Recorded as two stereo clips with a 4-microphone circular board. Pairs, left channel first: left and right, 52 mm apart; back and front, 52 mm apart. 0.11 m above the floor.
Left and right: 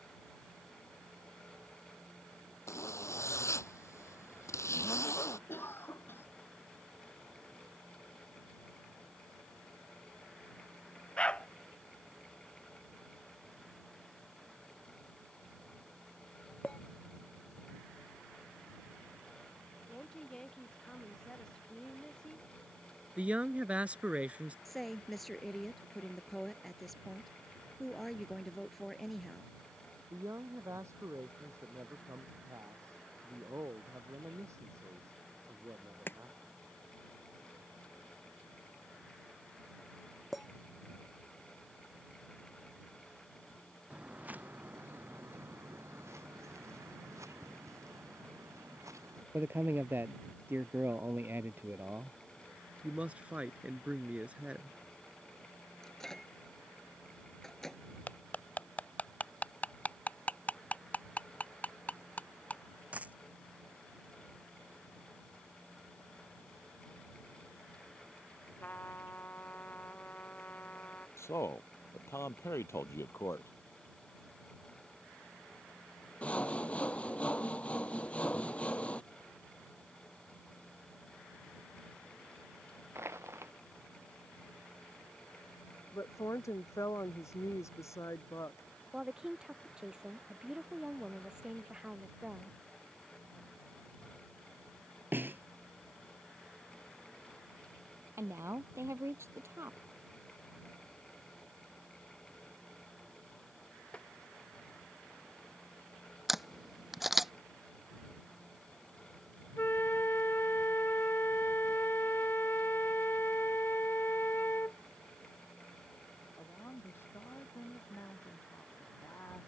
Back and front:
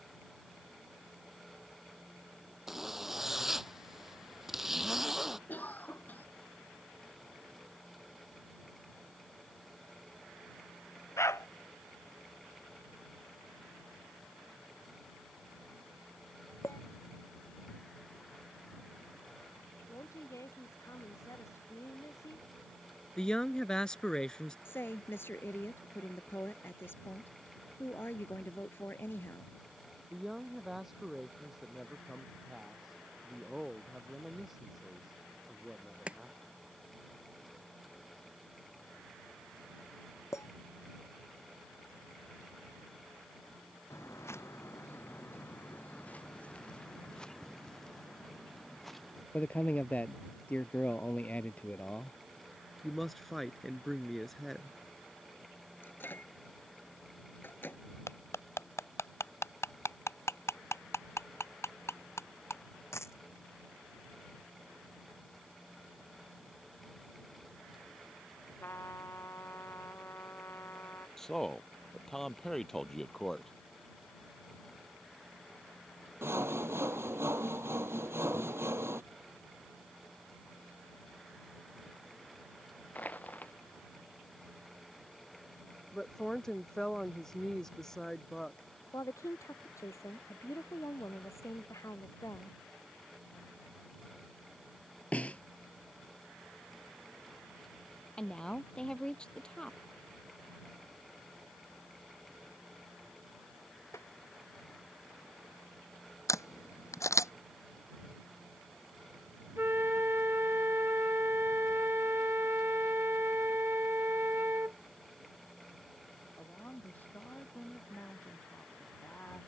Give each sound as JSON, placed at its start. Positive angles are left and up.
{"t": 2.7, "sound": "a zipper", "azimuth_deg": 85}
{"t": 5.5, "sound": "a cough", "azimuth_deg": 125}
{"t": 11.2, "sound": "a dog barking", "azimuth_deg": 155}
{"t": 16.6, "sound": "a clink", "azimuth_deg": 155}
{"t": 19.9, "sound": "a woman speaking", "azimuth_deg": 165}
{"t": 23.2, "sound": "a man speaking", "azimuth_deg": -120}
{"t": 24.6, "sound": "a woman speaking", "azimuth_deg": 175}
{"t": 30.1, "sound": "a man speaking", "azimuth_deg": -85}
{"t": 36.1, "sound": "chopping", "azimuth_deg": 60}
{"t": 40.3, "sound": "a clink", "azimuth_deg": -175}
{"t": 43.9, "sound": "footsteps", "azimuth_deg": -155}
{"t": 49.3, "sound": "a man speaking", "azimuth_deg": -125}
{"t": 52.8, "sound": "a man speaking", "azimuth_deg": -95}
{"t": 55.8, "sound": "a microwave", "azimuth_deg": 165}
{"t": 58.1, "sound": "cutlery clinking", "azimuth_deg": 150}
{"t": 62.9, "sound": "a dropped coin", "azimuth_deg": -150}
{"t": 68.6, "sound": "a trumpet", "azimuth_deg": 145}
{"t": 71.2, "sound": "a man speaking", "azimuth_deg": 100}
{"t": 76.2, "sound": "sawing", "azimuth_deg": 25}
{"t": 83.0, "sound": "crushing", "azimuth_deg": -125}
{"t": 85.9, "sound": "a woman speaking", "azimuth_deg": 100}
{"t": 88.9, "sound": "a woman speaking", "azimuth_deg": -165}
{"t": 95.1, "sound": "a snare drum", "azimuth_deg": -125}
{"t": 98.2, "sound": "a woman speaking", "azimuth_deg": -110}
{"t": 103.9, "sound": "tapping", "azimuth_deg": 160}
{"t": 106.3, "sound": "a camera shutter", "azimuth_deg": -175}
{"t": 109.6, "sound": "a flute", "azimuth_deg": 45}
{"t": 116.4, "sound": "a woman speaking", "azimuth_deg": 130}